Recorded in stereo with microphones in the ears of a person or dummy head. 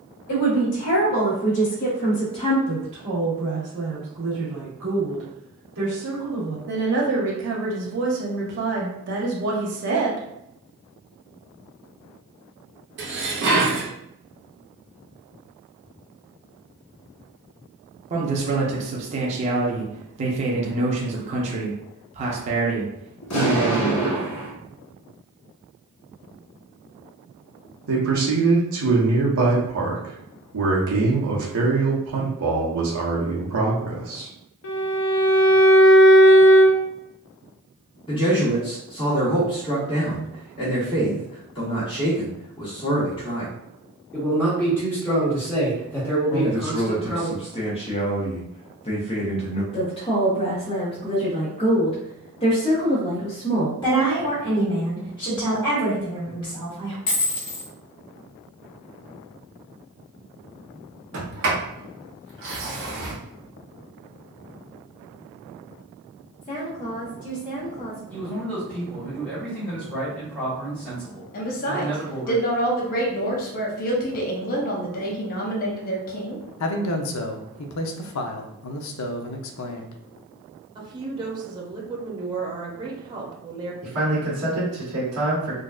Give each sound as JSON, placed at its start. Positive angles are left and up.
{"t": 0.3, "sound": "a woman speaking", "side_deg": 60, "distance_m": 1.7}
{"t": 2.7, "sound": "a woman speaking", "side_deg": -65, "distance_m": 1.6}
{"t": 6.7, "sound": "a woman speaking", "side_deg": -60, "distance_m": 0.9}
{"t": 13.0, "sound": "dishes clattering", "side_deg": -60, "distance_m": 0.9}
{"t": 18.1, "sound": "a man speaking", "side_deg": -35, "distance_m": 0.8}
{"t": 23.2, "sound": "an explosion", "side_deg": 75, "distance_m": 1.5}
{"t": 27.9, "sound": "a man speaking", "side_deg": -75, "distance_m": 1.1}
{"t": 34.6, "sound": "a violin", "side_deg": 65, "distance_m": 0.5}
{"t": 38.1, "sound": "a man speaking", "side_deg": 25, "distance_m": 1.4}
{"t": 44.1, "sound": "a man speaking", "side_deg": 5, "distance_m": 1.2}
{"t": 46.3, "sound": "a man speaking", "side_deg": 25, "distance_m": 0.9}
{"t": 49.7, "sound": "a woman speaking", "side_deg": 25, "distance_m": 1.0}
{"t": 53.8, "sound": "a woman speaking", "side_deg": 20, "distance_m": 1.8}
{"t": 57.1, "sound": "a dropped coin", "side_deg": 30, "distance_m": 1.2}
{"t": 61.1, "sound": "a sliding door", "side_deg": -60, "distance_m": 1.1}
{"t": 66.4, "sound": "a woman speaking", "side_deg": 30, "distance_m": 1.6}
{"t": 68.1, "sound": "a man speaking", "side_deg": 5, "distance_m": 1.4}
{"t": 71.3, "sound": "a woman speaking", "side_deg": 45, "distance_m": 0.7}
{"t": 76.6, "sound": "a man speaking", "side_deg": 80, "distance_m": 0.6}
{"t": 80.8, "sound": "a woman speaking", "side_deg": -25, "distance_m": 0.9}
{"t": 83.8, "sound": "a man speaking", "side_deg": -80, "distance_m": 1.9}